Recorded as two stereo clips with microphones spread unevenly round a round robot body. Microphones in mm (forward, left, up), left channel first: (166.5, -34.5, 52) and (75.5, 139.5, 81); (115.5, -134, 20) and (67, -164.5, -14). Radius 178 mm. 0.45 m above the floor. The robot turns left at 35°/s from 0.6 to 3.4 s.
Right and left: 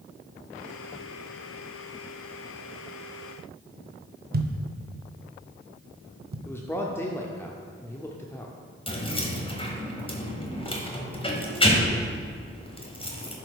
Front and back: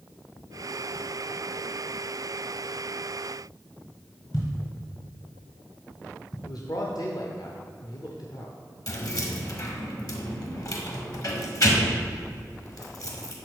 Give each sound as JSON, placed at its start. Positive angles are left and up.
{"t": 4.3, "sound": "a thud", "azimuth_deg": 70, "distance_m": 0.9}
{"t": 6.5, "sound": "a man speaking", "azimuth_deg": 5, "distance_m": 0.9}
{"t": 8.9, "sound": "keys jangling", "azimuth_deg": 0, "distance_m": 1.8}